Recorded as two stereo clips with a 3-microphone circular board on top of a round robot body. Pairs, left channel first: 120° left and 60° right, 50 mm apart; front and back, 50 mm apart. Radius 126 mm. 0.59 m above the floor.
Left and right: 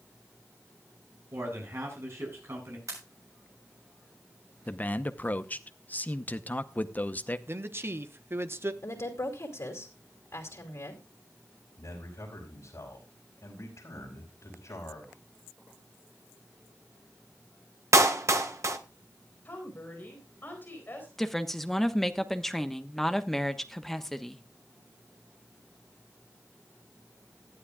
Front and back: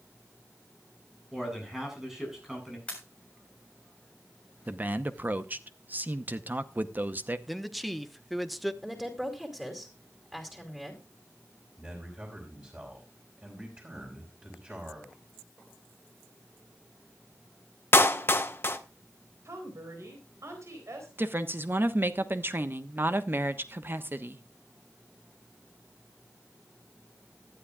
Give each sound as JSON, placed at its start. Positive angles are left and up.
{"t": 1.3, "sound": "a man speaking", "azimuth_deg": -100, "distance_m": 8.0}
{"t": 2.9, "sound": "a pop", "azimuth_deg": -65, "distance_m": 7.5}
{"t": 4.7, "sound": "a man speaking", "azimuth_deg": 155, "distance_m": 0.9}
{"t": 7.5, "sound": "a man speaking", "azimuth_deg": -95, "distance_m": 1.1}
{"t": 8.8, "sound": "a woman speaking", "azimuth_deg": 100, "distance_m": 2.5}
{"t": 11.8, "sound": "a man speaking", "azimuth_deg": 125, "distance_m": 4.0}
{"t": 17.9, "sound": "a clap", "azimuth_deg": -40, "distance_m": 1.4}
{"t": 19.4, "sound": "a woman speaking", "azimuth_deg": 170, "distance_m": 4.0}
{"t": 21.2, "sound": "a woman speaking", "azimuth_deg": -155, "distance_m": 1.2}